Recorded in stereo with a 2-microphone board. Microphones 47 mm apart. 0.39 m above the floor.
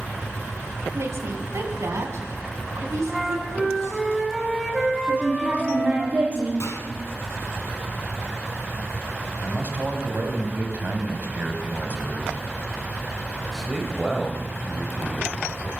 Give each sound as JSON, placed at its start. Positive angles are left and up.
{"t": 0.9, "sound": "a woman speaking", "side_deg": -65, "distance_m": 2.0}
{"t": 3.1, "sound": "a flute", "side_deg": 0, "distance_m": 2.5}
{"t": 5.1, "sound": "a woman speaking", "side_deg": -30, "distance_m": 8.0}
{"t": 6.6, "sound": "a gunshot", "side_deg": 75, "distance_m": 1.8}
{"t": 9.4, "sound": "a man speaking", "side_deg": -35, "distance_m": 2.5}
{"t": 13.5, "sound": "a man speaking", "side_deg": -5, "distance_m": 1.8}